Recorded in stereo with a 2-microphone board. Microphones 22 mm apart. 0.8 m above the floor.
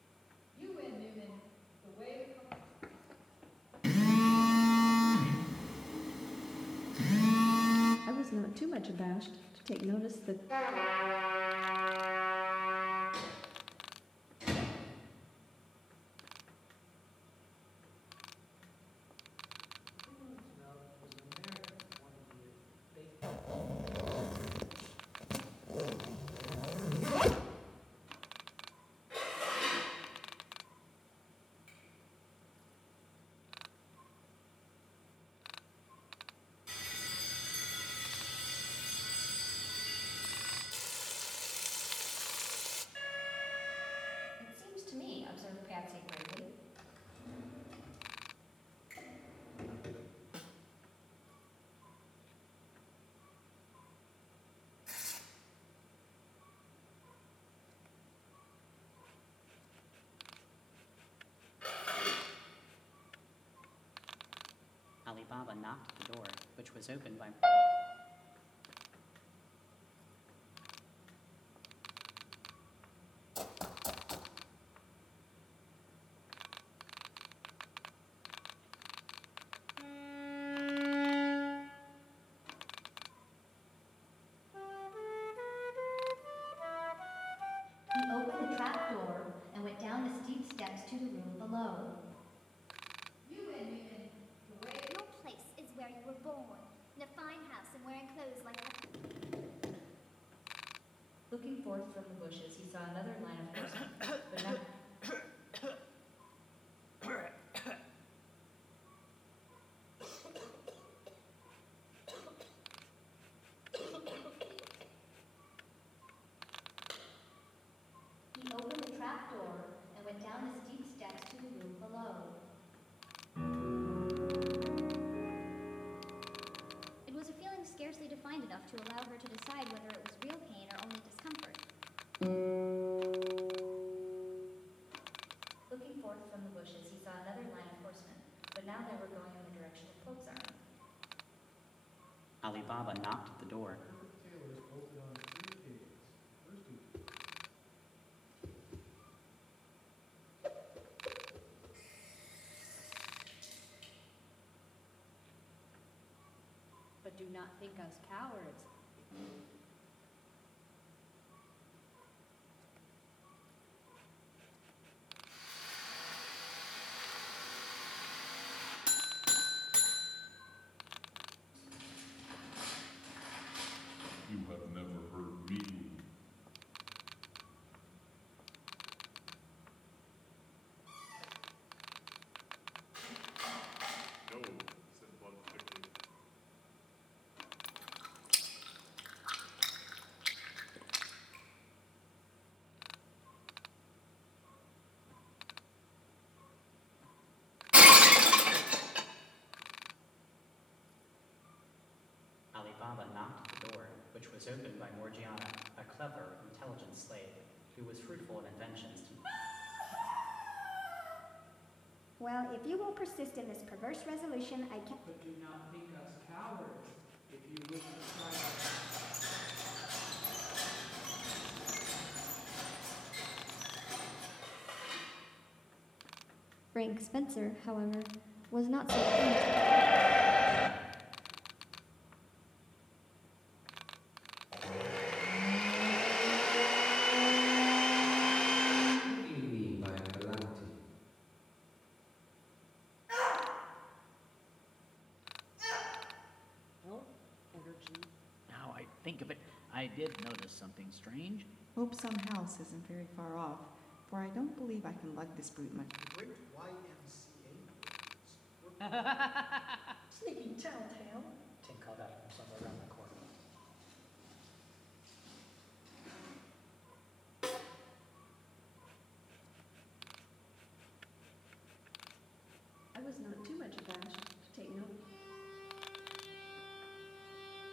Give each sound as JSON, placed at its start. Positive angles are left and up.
{"t": 0.5, "sound": "a woman speaking", "side_deg": 25, "distance_m": 3.5}
{"t": 2.5, "sound": "footsteps", "side_deg": 35, "distance_m": 0.9}
{"t": 3.8, "sound": "a phone buzzing", "side_deg": -15, "distance_m": 1.6}
{"t": 8.1, "sound": "a woman speaking", "side_deg": 0, "distance_m": 0.6}
{"t": 10.5, "sound": "a trumpet", "side_deg": 15, "distance_m": 4.0}
{"t": 13.1, "sound": "a microwave", "side_deg": -40, "distance_m": 4.5}
{"t": 19.9, "sound": "a man speaking", "side_deg": 0, "distance_m": 3.5}
{"t": 23.2, "sound": "a zipper", "side_deg": 20, "distance_m": 0.6}
{"t": 29.1, "sound": "dishes clattering", "side_deg": -15, "distance_m": 7.0}
{"t": 31.7, "sound": "a finger snap", "side_deg": -50, "distance_m": 6.0}
{"t": 36.7, "sound": "a bell", "side_deg": -25, "distance_m": 6.5}
{"t": 40.7, "sound": "frying", "side_deg": 5, "distance_m": 0.6}
{"t": 43.0, "sound": "an alarm", "side_deg": 35, "distance_m": 3.5}
{"t": 44.4, "sound": "a woman speaking", "side_deg": -85, "distance_m": 4.0}
{"t": 46.8, "sound": "a drawer", "side_deg": 10, "distance_m": 2.5}
{"t": 48.9, "sound": "a finger snap", "side_deg": -10, "distance_m": 7.0}
{"t": 50.3, "sound": "a snare drum", "side_deg": -55, "distance_m": 0.8}
{"t": 54.9, "sound": "tearing paper", "side_deg": -20, "distance_m": 1.4}
{"t": 61.6, "sound": "dishes clattering", "side_deg": 50, "distance_m": 1.7}
{"t": 65.0, "sound": "a man speaking", "side_deg": -10, "distance_m": 0.6}
{"t": 67.4, "sound": "a piano", "side_deg": -70, "distance_m": 3.0}
{"t": 73.3, "sound": "running footsteps", "side_deg": -10, "distance_m": 1.1}
{"t": 79.8, "sound": "a violin", "side_deg": -40, "distance_m": 8.5}
{"t": 84.5, "sound": "a flute", "side_deg": -20, "distance_m": 0.5}
{"t": 87.9, "sound": "a woman speaking", "side_deg": -45, "distance_m": 4.0}
{"t": 93.2, "sound": "a woman speaking", "side_deg": -55, "distance_m": 7.0}
{"t": 94.9, "sound": "a woman speaking", "side_deg": -5, "distance_m": 1.5}
{"t": 98.8, "sound": "tapping", "side_deg": -45, "distance_m": 1.1}
{"t": 101.3, "sound": "a woman speaking", "side_deg": -80, "distance_m": 3.0}
{"t": 103.5, "sound": "a cough", "side_deg": 60, "distance_m": 0.6}
{"t": 110.0, "sound": "a cough", "side_deg": -20, "distance_m": 1.2}
{"t": 116.9, "sound": "a clap", "side_deg": -30, "distance_m": 2.5}
{"t": 118.3, "sound": "a woman speaking", "side_deg": -5, "distance_m": 5.5}
{"t": 123.3, "sound": "a piano", "side_deg": -55, "distance_m": 6.5}
{"t": 127.1, "sound": "a woman speaking", "side_deg": -40, "distance_m": 1.1}
{"t": 132.2, "sound": "a guitar", "side_deg": -25, "distance_m": 1.8}
{"t": 135.7, "sound": "a woman speaking", "side_deg": -80, "distance_m": 4.0}
{"t": 142.4, "sound": "a man speaking", "side_deg": -5, "distance_m": 1.0}
{"t": 143.9, "sound": "a man speaking", "side_deg": 30, "distance_m": 3.5}
{"t": 146.9, "sound": "a whoosh", "side_deg": -75, "distance_m": 1.0}
{"t": 151.7, "sound": "a running tap", "side_deg": -40, "distance_m": 2.5}
{"t": 157.0, "sound": "a woman speaking", "side_deg": 10, "distance_m": 1.2}
{"t": 159.1, "sound": "a snare drum", "side_deg": -70, "distance_m": 7.5}
{"t": 165.3, "sound": "sawing", "side_deg": -20, "distance_m": 7.0}
{"t": 168.9, "sound": "a buzzer", "side_deg": -45, "distance_m": 1.5}
{"t": 171.5, "sound": "tearing paper", "side_deg": -65, "distance_m": 5.0}
{"t": 174.3, "sound": "a man speaking", "side_deg": -35, "distance_m": 2.0}
{"t": 180.9, "sound": "a cupboard door", "side_deg": -60, "distance_m": 7.0}
{"t": 182.9, "sound": "chopping", "side_deg": -65, "distance_m": 7.0}
{"t": 184.2, "sound": "a man speaking", "side_deg": -55, "distance_m": 2.0}
{"t": 187.7, "sound": "chewing", "side_deg": -30, "distance_m": 0.8}
{"t": 191.3, "sound": "a finger snap", "side_deg": 10, "distance_m": 6.5}
{"t": 197.7, "sound": "breaking glass", "side_deg": -70, "distance_m": 0.6}
{"t": 202.5, "sound": "a man speaking", "side_deg": -75, "distance_m": 2.5}
{"t": 209.2, "sound": "laughter", "side_deg": -60, "distance_m": 4.0}
{"t": 212.2, "sound": "a woman speaking", "side_deg": 20, "distance_m": 0.9}
{"t": 215.1, "sound": "a woman speaking", "side_deg": -50, "distance_m": 7.0}
{"t": 217.7, "sound": "cutlery clinking", "side_deg": -5, "distance_m": 6.5}
{"t": 224.4, "sound": "dishes clattering", "side_deg": -35, "distance_m": 3.0}
{"t": 226.8, "sound": "a woman speaking", "side_deg": 25, "distance_m": 0.6}
{"t": 228.9, "sound": "a shout", "side_deg": 35, "distance_m": 1.2}
{"t": 234.5, "sound": "a blender", "side_deg": 35, "distance_m": 2.5}
{"t": 239.1, "sound": "a man speaking", "side_deg": -10, "distance_m": 3.0}
{"t": 243.1, "sound": "a shout", "side_deg": -80, "distance_m": 3.0}
{"t": 246.8, "sound": "a woman speaking", "side_deg": -5, "distance_m": 0.7}
{"t": 248.5, "sound": "a man speaking", "side_deg": -50, "distance_m": 0.6}
{"t": 251.8, "sound": "a woman speaking", "side_deg": -35, "distance_m": 0.8}
{"t": 256.0, "sound": "a man speaking", "side_deg": 15, "distance_m": 2.5}
{"t": 258.8, "sound": "laughter", "side_deg": 10, "distance_m": 0.8}
{"t": 260.1, "sound": "a man speaking", "side_deg": -55, "distance_m": 2.5}
{"t": 262.3, "sound": "a drawer", "side_deg": -30, "distance_m": 7.5}
{"t": 267.4, "sound": "a snare drum", "side_deg": -25, "distance_m": 2.5}
{"t": 272.9, "sound": "a woman speaking", "side_deg": -65, "distance_m": 2.0}
{"t": 275.0, "sound": "a violin", "side_deg": -20, "distance_m": 8.5}